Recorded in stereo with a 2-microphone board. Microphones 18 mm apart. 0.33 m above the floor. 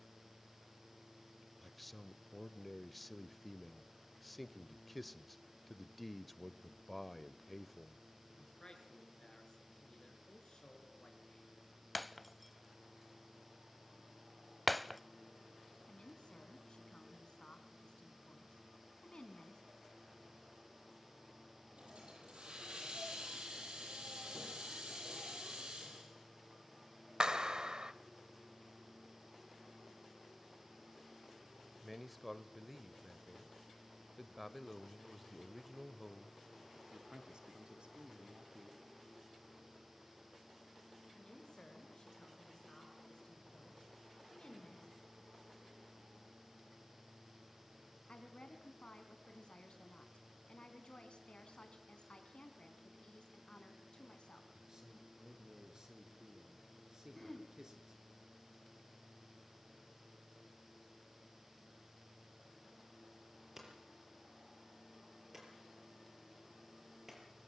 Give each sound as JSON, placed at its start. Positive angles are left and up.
{"t": 1.6, "sound": "a man speaking", "side_deg": 5, "distance_m": 0.9}
{"t": 8.4, "sound": "a man speaking", "side_deg": 45, "distance_m": 6.0}
{"t": 11.9, "sound": "breaking glass", "side_deg": 5, "distance_m": 0.6}
{"t": 15.9, "sound": "a woman speaking", "side_deg": 60, "distance_m": 3.5}
{"t": 21.8, "sound": "a hiss", "side_deg": -85, "distance_m": 10.0}
{"t": 27.2, "sound": "a clap", "side_deg": -45, "distance_m": 0.9}
{"t": 31.8, "sound": "a man speaking", "side_deg": 0, "distance_m": 1.0}
{"t": 36.9, "sound": "a man speaking", "side_deg": -60, "distance_m": 2.5}
{"t": 41.1, "sound": "a woman speaking", "side_deg": 45, "distance_m": 6.0}
{"t": 48.1, "sound": "a woman speaking", "side_deg": 70, "distance_m": 3.0}
{"t": 54.5, "sound": "a man speaking", "side_deg": -35, "distance_m": 5.0}
{"t": 57.1, "sound": "throat clearing", "side_deg": 15, "distance_m": 3.0}
{"t": 63.6, "sound": "hammering", "side_deg": -20, "distance_m": 6.5}